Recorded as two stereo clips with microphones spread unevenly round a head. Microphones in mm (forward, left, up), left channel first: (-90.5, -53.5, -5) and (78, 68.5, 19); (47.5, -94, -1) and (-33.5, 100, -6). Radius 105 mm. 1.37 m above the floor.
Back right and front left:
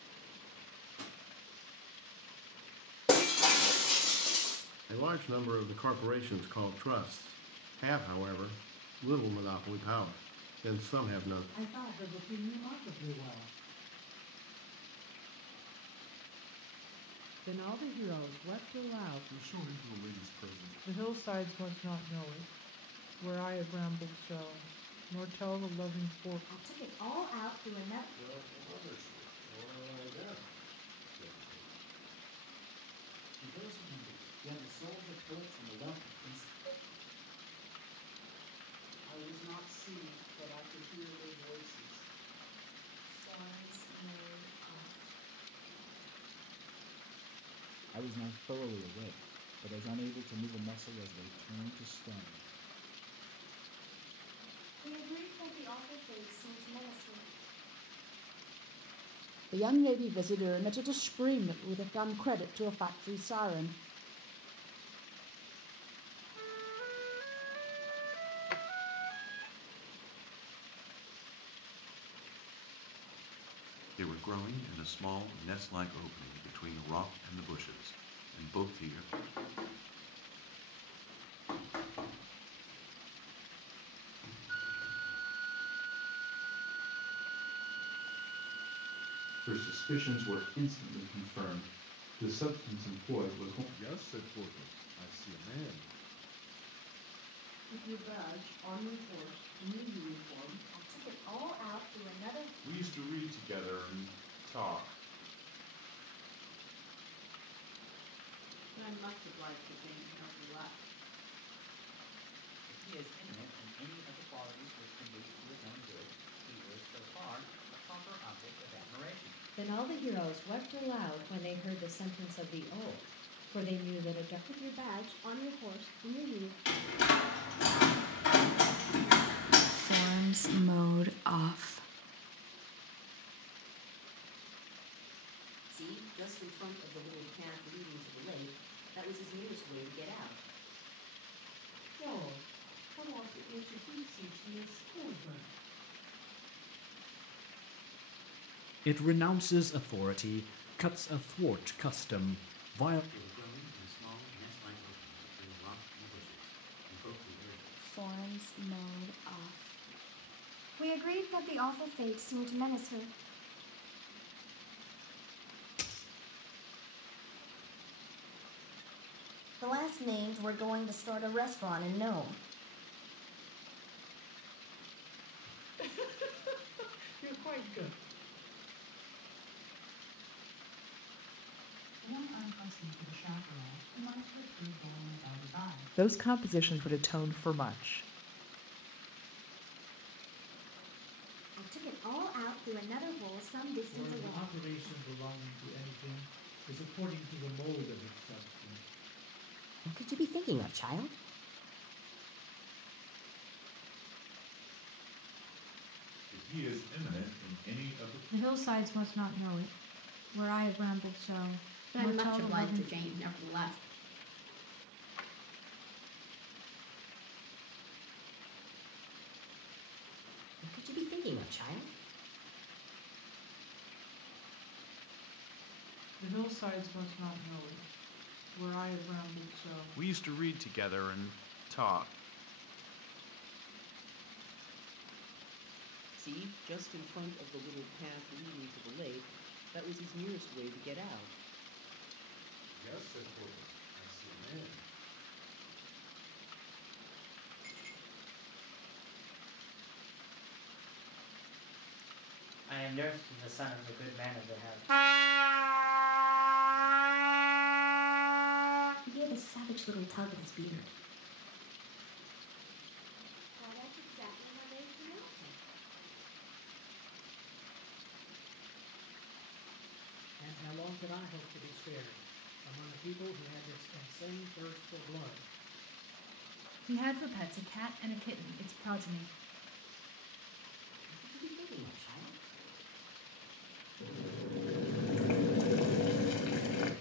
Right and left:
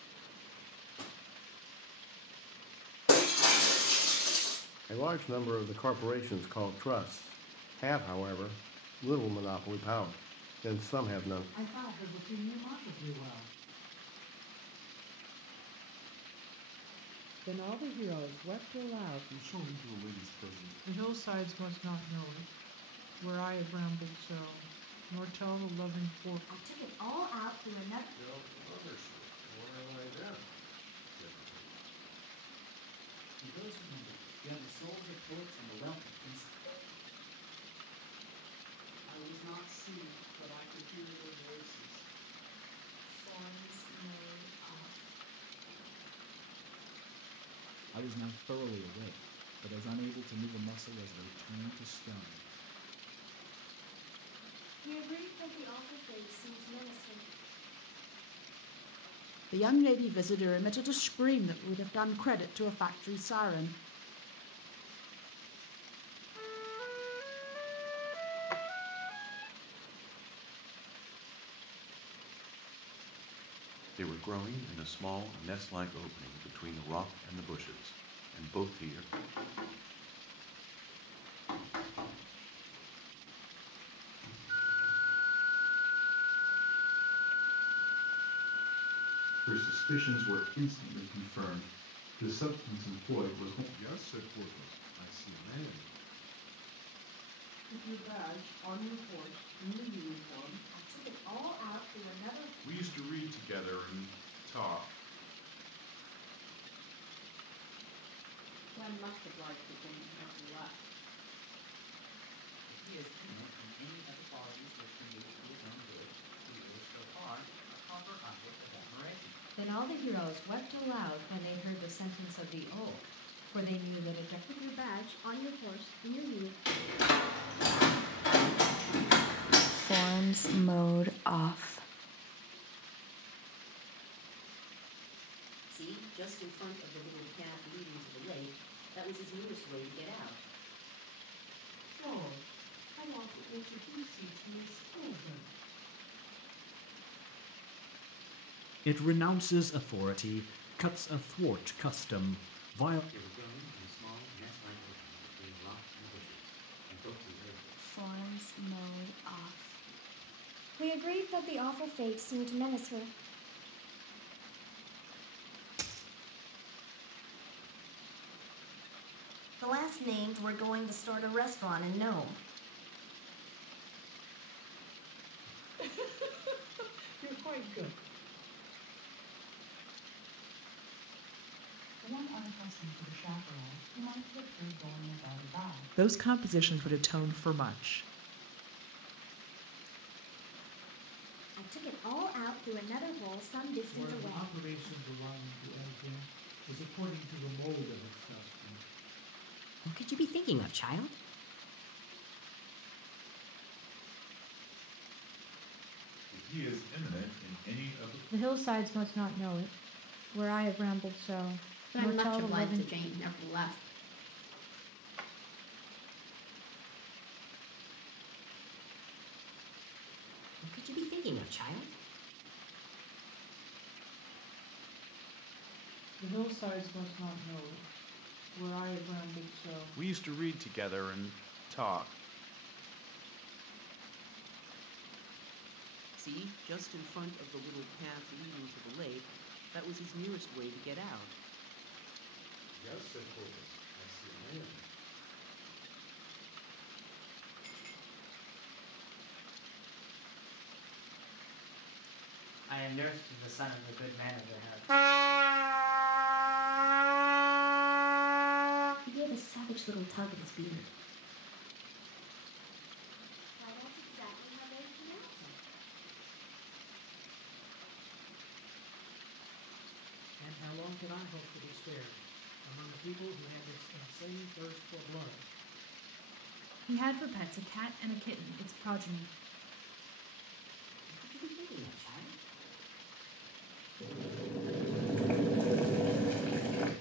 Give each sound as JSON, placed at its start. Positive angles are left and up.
{"t": 0.6, "sound": "a microwave", "azimuth_deg": 0, "distance_m": 5.0}
{"t": 3.1, "sound": "breaking glass", "azimuth_deg": -55, "distance_m": 5.0}
{"t": 4.9, "sound": "a man speaking", "azimuth_deg": 10, "distance_m": 1.0}
{"t": 11.5, "sound": "a woman speaking", "azimuth_deg": -70, "distance_m": 4.5}
{"t": 17.5, "sound": "a woman speaking", "azimuth_deg": 60, "distance_m": 0.5}
{"t": 19.3, "sound": "a man speaking", "azimuth_deg": 60, "distance_m": 1.1}
{"t": 20.9, "sound": "a woman speaking", "azimuth_deg": 135, "distance_m": 0.9}
{"t": 26.5, "sound": "a woman speaking", "azimuth_deg": -85, "distance_m": 2.0}
{"t": 28.1, "sound": "a man speaking", "azimuth_deg": -25, "distance_m": 4.0}
{"t": 33.4, "sound": "a man speaking", "azimuth_deg": -25, "distance_m": 3.5}
{"t": 36.6, "sound": "a cowbell", "azimuth_deg": -20, "distance_m": 5.0}
{"t": 39.1, "sound": "a woman speaking", "azimuth_deg": -60, "distance_m": 5.0}
{"t": 43.1, "sound": "a woman speaking", "azimuth_deg": -5, "distance_m": 6.5}
{"t": 47.9, "sound": "a man speaking", "azimuth_deg": 100, "distance_m": 0.7}
{"t": 54.8, "sound": "a woman speaking", "azimuth_deg": -20, "distance_m": 4.5}
{"t": 59.5, "sound": "a woman speaking", "azimuth_deg": -35, "distance_m": 0.6}
{"t": 66.3, "sound": "a flute", "azimuth_deg": 15, "distance_m": 0.5}
{"t": 68.5, "sound": "a drawer", "azimuth_deg": -135, "distance_m": 0.5}
{"t": 74.0, "sound": "a man speaking", "azimuth_deg": -155, "distance_m": 1.1}
{"t": 79.1, "sound": "knocking", "azimuth_deg": -65, "distance_m": 2.0}
{"t": 84.5, "sound": "a flute", "azimuth_deg": 40, "distance_m": 3.5}
{"t": 89.5, "sound": "a man speaking", "azimuth_deg": -50, "distance_m": 3.5}
{"t": 93.7, "sound": "a man speaking", "azimuth_deg": -65, "distance_m": 1.4}
{"t": 97.7, "sound": "a woman speaking", "azimuth_deg": -10, "distance_m": 3.0}
{"t": 100.7, "sound": "a woman speaking", "azimuth_deg": -10, "distance_m": 6.5}
{"t": 102.6, "sound": "a man speaking", "azimuth_deg": -35, "distance_m": 2.0}
{"t": 108.8, "sound": "a woman speaking", "azimuth_deg": 5, "distance_m": 2.5}
{"t": 112.7, "sound": "a man speaking", "azimuth_deg": -55, "distance_m": 3.0}
{"t": 119.6, "sound": "a woman speaking", "azimuth_deg": -80, "distance_m": 1.7}
{"t": 124.5, "sound": "a woman speaking", "azimuth_deg": -25, "distance_m": 1.2}
{"t": 126.7, "sound": "a door slam", "azimuth_deg": -105, "distance_m": 2.5}
{"t": 129.7, "sound": "a woman speaking", "azimuth_deg": 15, "distance_m": 0.7}
{"t": 135.7, "sound": "a woman speaking", "azimuth_deg": -5, "distance_m": 4.5}
{"t": 141.9, "sound": "a woman speaking", "azimuth_deg": -65, "distance_m": 3.5}
{"t": 148.8, "sound": "a man speaking", "azimuth_deg": -100, "distance_m": 0.7}
{"t": 153.1, "sound": "a man speaking", "azimuth_deg": -115, "distance_m": 2.5}
{"t": 157.8, "sound": "a woman speaking", "azimuth_deg": -75, "distance_m": 0.9}
{"t": 160.8, "sound": "a woman speaking", "azimuth_deg": 50, "distance_m": 1.4}
{"t": 165.8, "sound": "a dropped coin", "azimuth_deg": 180, "distance_m": 0.8}
{"t": 169.6, "sound": "a woman speaking", "azimuth_deg": 110, "distance_m": 1.3}
{"t": 175.5, "sound": "a giggle", "azimuth_deg": 170, "distance_m": 1.3}
{"t": 182.0, "sound": "a woman speaking", "azimuth_deg": 55, "distance_m": 3.5}
{"t": 186.0, "sound": "a woman speaking", "azimuth_deg": 140, "distance_m": 0.6}
{"t": 191.6, "sound": "a woman speaking", "azimuth_deg": -15, "distance_m": 1.3}
{"t": 193.9, "sound": "a man speaking", "azimuth_deg": -90, "distance_m": 1.6}
{"t": 199.8, "sound": "a woman speaking", "azimuth_deg": -40, "distance_m": 0.6}
{"t": 206.3, "sound": "a man speaking", "azimuth_deg": -20, "distance_m": 3.0}
{"t": 208.3, "sound": "a woman speaking", "azimuth_deg": 30, "distance_m": 0.9}
{"t": 211.9, "sound": "a woman speaking", "azimuth_deg": -15, "distance_m": 1.4}
{"t": 215.2, "sound": "a drawer", "azimuth_deg": -160, "distance_m": 1.5}
{"t": 220.6, "sound": "a woman speaking", "azimuth_deg": 75, "distance_m": 1.7}
{"t": 226.2, "sound": "a woman speaking", "azimuth_deg": -135, "distance_m": 1.6}
{"t": 230.0, "sound": "a man speaking", "azimuth_deg": -160, "distance_m": 0.6}
{"t": 236.2, "sound": "a woman speaking", "azimuth_deg": 90, "distance_m": 0.8}
{"t": 242.8, "sound": "a man speaking", "azimuth_deg": 5, "distance_m": 5.0}
{"t": 247.6, "sound": "a clink", "azimuth_deg": -15, "distance_m": 4.0}
{"t": 252.7, "sound": "a man speaking", "azimuth_deg": -50, "distance_m": 3.5}
{"t": 254.9, "sound": "a trumpet", "azimuth_deg": 40, "distance_m": 1.1}
{"t": 259.1, "sound": "a woman speaking", "azimuth_deg": -110, "distance_m": 1.6}
{"t": 263.6, "sound": "a woman speaking", "azimuth_deg": -25, "distance_m": 1.4}
{"t": 270.4, "sound": "a man speaking", "azimuth_deg": -95, "distance_m": 1.2}
{"t": 276.9, "sound": "a woman speaking", "azimuth_deg": 75, "distance_m": 1.0}
{"t": 281.1, "sound": "a woman speaking", "azimuth_deg": 40, "distance_m": 3.5}
{"t": 284.0, "sound": "boiling", "azimuth_deg": -150, "distance_m": 2.0}